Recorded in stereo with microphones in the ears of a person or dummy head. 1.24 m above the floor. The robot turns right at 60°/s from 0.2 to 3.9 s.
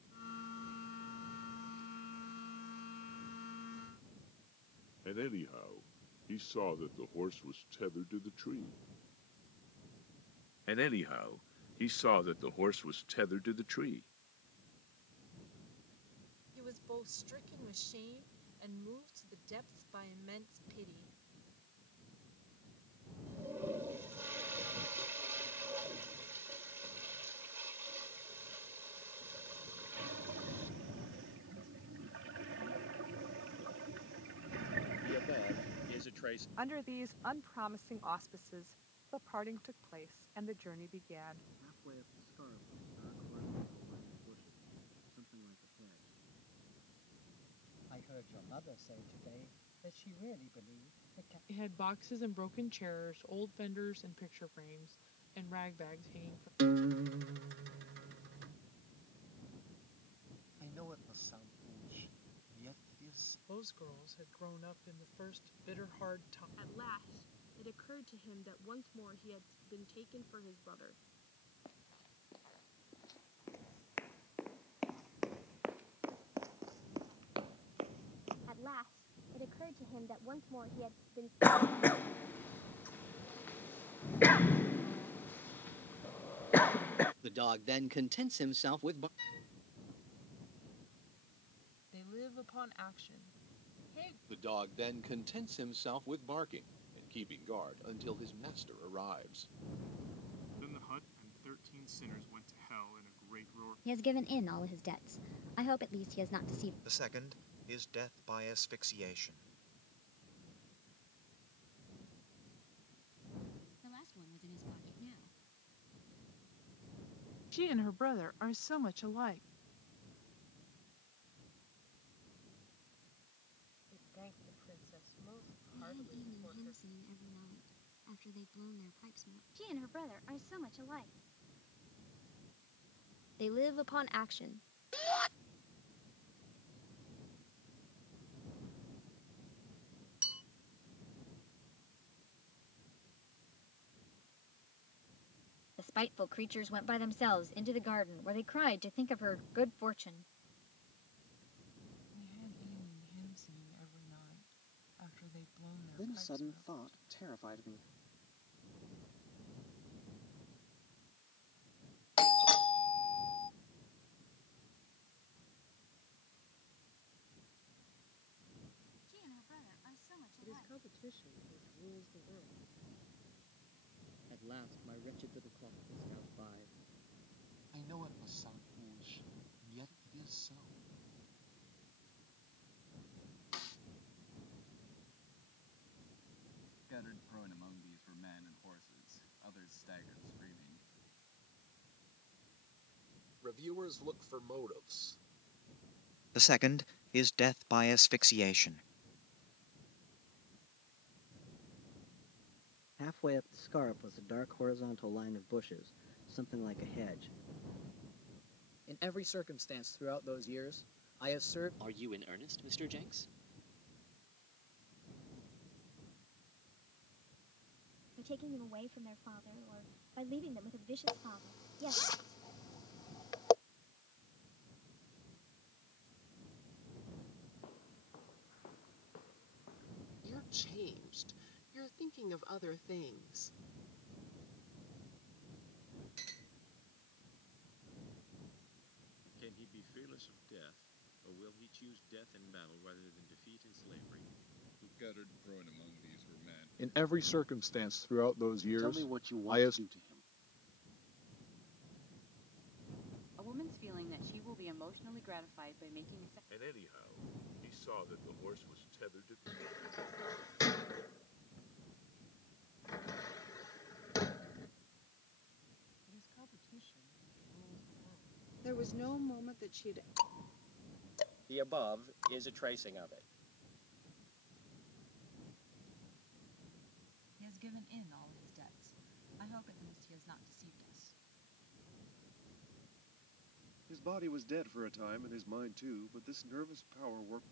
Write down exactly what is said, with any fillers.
And anyhow, he saw that the horse was tethered to the tree. And anyhow, he saw that the horse was tethered to the tree. He was both stricken with shame and moved to the depths by immense pity. The above is a trace. Under these unpromising auspices, the parting took place and the journey began. Halfway up the scarp was a dark horizontal line of bushes, something like a hedge. I heard your mother say today that she really believed the cat. It had boxes and broken chairs, old fenders and picture frames, and rag bags hanging from. I know it must sound foolish, yet it is. Those girls had grown up in the first bitter hard time. At last, it occurred to him that once more he had been taken for his brother. At last, it occurred to him that once more he had been... The dog then contents himself with... They live upon action. Hey. The dog then contents himself with barking and keeping guard until his master arrives. Then the hut and thirteen sinners went to hell in a great roar. He has given in all his debts. I hope at least he has not deceived. The second is death by asphyxiation. The last one was in his pocket now. She and her brother are so much alike. He thanked the princess most heartily. They had evening hymn singing every night after they'd blown their pipes out. She and her brother are so much alike. They live upon action. The spiteful creatures went by themselves into the garden, where they cried to think of her good fortune. They had evening hymn singing every night after they'd blown their Then a sudden out. thought terrified me. She and her brother are so much alike. It is competition which rules the world. At last, my wretched little clock hissed out five. I know it must sound foolish, and yet it is so. Scattered prone among these were men and horses. Others staggered screaming. Reviewers look for motives. The second is death by asphyxiation. Halfway up the scarp was a dark horizontal line of bushes, something like a hedge. In every circumstance throughout those years, I have served... Are you in earnest, Mister Jenks? By taking them away from their father, or by leaving them with a vicious father. Yes. You're changed. You're thinking of other things. Can he be fearless of death, or will he choose death in battle rather than defeat in slavery? Scattered prone among these were men. In every circumstance throughout those years, Tell me what you want I to do to him. A woman's feeling that she will be emotionally gratified by making a... And anyhow, he saw that the horse was tethered to... It is competition which rules the world. There was no moment that she had... The above is a tracing of it. He has given in all his debts. I hope at least he has not deceived us. His body was dead for a time, and his mind too, but this nervous power worked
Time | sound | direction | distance
5.0 | a man speaking | 30° left (ahead or behind) | ?
10.7 | a man speaking | 65° left (ahead or behind) | ?
16.6 | a woman speaking | 65° right (ahead or behind) | ?
23.3 | a toilet flushing | 10° right (ahead or behind) | ?
30.0 | breathing | 75° right (ahead or behind) | ?
35.0 | a man speaking | 85° left | ?
36.6 | a woman speaking | 15° right (ahead or behind) | ?
41.6 | a man speaking | 80° right | ?
47.9 | a man speaking | 45° left (ahead or behind) | ?
51.5 | a woman speaking | 40° left (ahead or behind) | ?
56.6 | a guitar | 60° right (ahead or behind) | ?
60.6 | a man speaking | 10° right (ahead or behind) | ?
63.5 | a woman speaking | 55° left (ahead or behind) | ?
66.6 | a woman speaking | 35° left (ahead or behind) | ?
71.7 | running footsteps | 30° left (ahead or behind) | ?
78.5 | a woman speaking | 20° right (ahead or behind) | ?
81.4 | a cough | 10° left (ahead or behind) | ?
87.2 | a man speaking | 35° right (ahead or behind) | ?
89.2 | a flute | 30° left (ahead or behind) | ?
91.9 | a woman speaking | 70° left (ahead or behind) | ?
94.3 | a man speaking | 30° right (ahead or behind) | ?
100.6 | a man speaking | 50° right (ahead or behind) | ?
103.8 | a woman speaking | 50° left (ahead or behind) | ?
106.8 | a man speaking | 70° right (ahead or behind) | ?
113.8 | a woman speaking | 35° left (ahead or behind) | ?
117.5 | a woman speaking | 70° left (ahead or behind) | ?
123.9 | a woman speaking | 15° left (ahead or behind) | ?
125.7 | a woman speaking | 65° left (ahead or behind) | ?
129.6 | a woman speaking | 5° right (ahead or behind) | ?
133.4 | a woman speaking | 65° left (ahead or behind) | ?
134.9 | a shout | 10° left (ahead or behind) | ?
140.2 | a bell | 5° right (ahead or behind) | ?
145.8 | a woman speaking | 40° left (ahead or behind) | ?
152.1 | a woman speaking | 70° left (ahead or behind) | ?
156.0 | a man speaking | 25° left (ahead or behind) | ?
162.2 | a doorbell | 30° left (ahead or behind) | ?
169.1 | a woman speaking | 70° left (ahead or behind) | ?
170.4 | a woman speaking | 25° left (ahead or behind) | ?
174.3 | a man speaking | 35° right (ahead or behind) | ?
177.7 | a man speaking | 30° right (ahead or behind) | ?
183.5 | a snare drum | 75° left (ahead or behind) | ?
186.9 | a man speaking | 80° left | ?
193.4 | a man speaking | 25° right (ahead or behind) | ?
196.3 | a man speaking | 55° left (ahead or behind) | ?
203.0 | a man speaking | 55° left (ahead or behind) | ?
208.9 | a man speaking | 15° left (ahead or behind) | ?
211.8 | a man speaking | 40° right (ahead or behind) | ?
218.2 | a woman speaking | 35° right (ahead or behind) | ?
221.1 | a zipper | 25° left (ahead or behind) | ?
227.6 | footsteps | 40° left (ahead or behind) | ?
230.2 | a woman speaking | 80° left | ?
236.2 | a clink | 35° right (ahead or behind) | ?
239.2 | a man speaking | 70° left (ahead or behind) | ?
245.0 | a man speaking | 60° left (ahead or behind) | ?
246.8 | a man speaking | 20° left (ahead or behind) | ?
248.8 | a man speaking | 25° right (ahead or behind) | ?
253.4 | a woman speaking | 20° right (ahead or behind) | ?
256.5 | a man speaking | 85° left | ?
259.5 | a cupboard door | 20° left (ahead or behind) | ?
266.1 | a woman speaking | 40° left (ahead or behind) | ?
268.6 | a woman speaking | 50° left (ahead or behind) | ?
270.2 | ticking | 65° left (ahead or behind) | ?
271.5 | a man speaking | 15° right (ahead or behind) | ?
277.4 | a woman speaking | 65° right (ahead or behind) | ?
283.9 | a man speaking | 50° right (ahead or behind) | ?